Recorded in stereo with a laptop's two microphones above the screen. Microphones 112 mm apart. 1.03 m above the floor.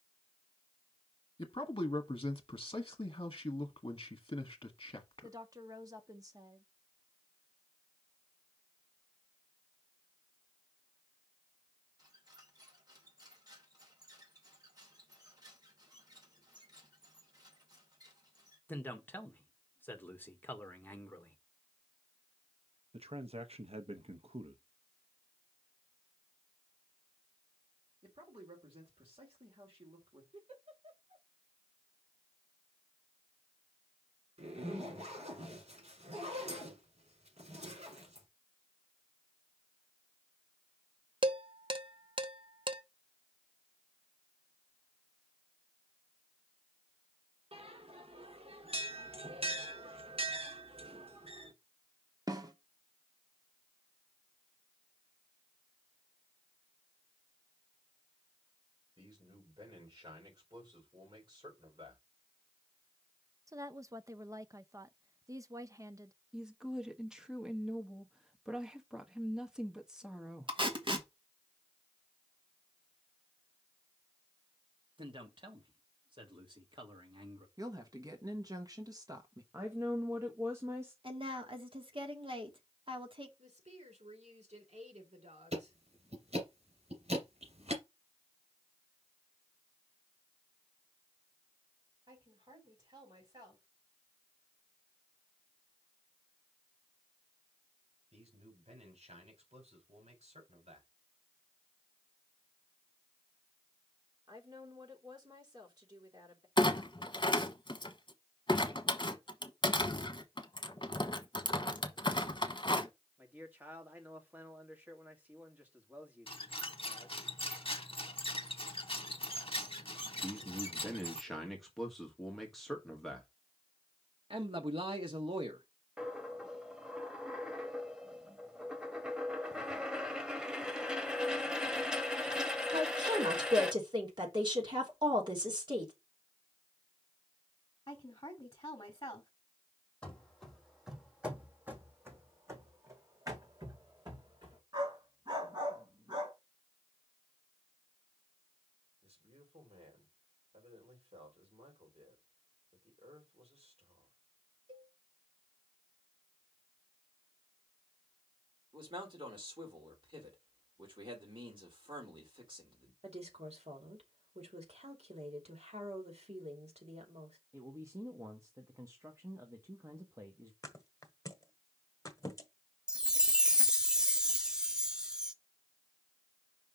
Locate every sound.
1.4 s a man speaking: 45° left (ahead or behind), 1.5 m
5.2 s a woman speaking: 35° right (ahead or behind), 1.6 m
12.0 s a squeak: 35° right (ahead or behind), 2.5 m
18.7 s a man speaking: 15° left (ahead or behind), 1.6 m
22.9 s a man speaking: 65° right (ahead or behind), 0.6 m
28.0 s a man speaking: 55° right (ahead or behind), 4 m
30.3 s a giggle: 60° right (ahead or behind), 2.5 m
34.4 s a zipper: 75° right (ahead or behind), 3.5 m
41.2 s dishes clattering: 50° right (ahead or behind), 0.9 m
47.5 s a bell: 60° right (ahead or behind), 0.9 m
52.3 s a snare drum: 35° right (ahead or behind), 0.8 m
59.0 s a man speaking: 40° right (ahead or behind), 4 m
63.5 s a woman speaking: 30° right (ahead or behind), 0.6 m
66.3 s a woman speaking: 5° right (ahead or behind), 1.3 m
70.5 s tape being pulled: 50° right (ahead or behind), 1.5 m
75.0 s a man speaking: 50° right (ahead or behind), 2.5 m
77.6 s a woman speaking: 35° right (ahead or behind), 1.6 m
79.5 s a woman speaking: 25° right (ahead or behind), 1.5 m
81.0 s a woman speaking: 50° right (ahead or behind), 1.7 m
83.4 s a woman speaking: 85° right, 3 m
85.5 s ticking: 70° right (ahead or behind), 3 m
92.1 s a woman speaking: 40° right (ahead or behind), 4.5 m
98.1 s a man speaking: 75° right (ahead or behind), 3.5 m
104.3 s a woman speaking: 40° right (ahead or behind), 3.5 m
106.6 s a clunk: 45° left (ahead or behind), 1.0 m
113.2 s a man speaking: 15° right (ahead or behind), 2 m
116.3 s a squeak: 55° left (ahead or behind), 1.0 m
120.2 s a man speaking: centre (ahead or behind), 1.7 m
124.3 s a man speaking: 55° right (ahead or behind), 0.8 m
126.0 s a dropped coin: 10° right (ahead or behind), 1.0 m
132.7 s a woman speaking: 40° right (ahead or behind), 3 m
137.9 s a woman speaking: 35° left (ahead or behind), 2 m
140.0 s running footsteps: 10° left (ahead or behind), 1.9 m; by 144.6 s 40° right (ahead or behind), 3.5 m
144.7 s a dog barking: 40° right (ahead or behind), 5 m
149.0 s a man speaking: 65° right (ahead or behind), 4 m
154.7 s a cowbell: 50° right (ahead or behind), 2 m
158.7 s a man speaking: 45° right (ahead or behind), 4 m
163.0 s a woman speaking: 75° right (ahead or behind), 2.5 m
167.5 s a man speaking: 25° right (ahead or behind), 1.2 m
170.6 s a thud: 30° left (ahead or behind), 1.4 m
172.9 s a chime: 5° right (ahead or behind), 0.7 m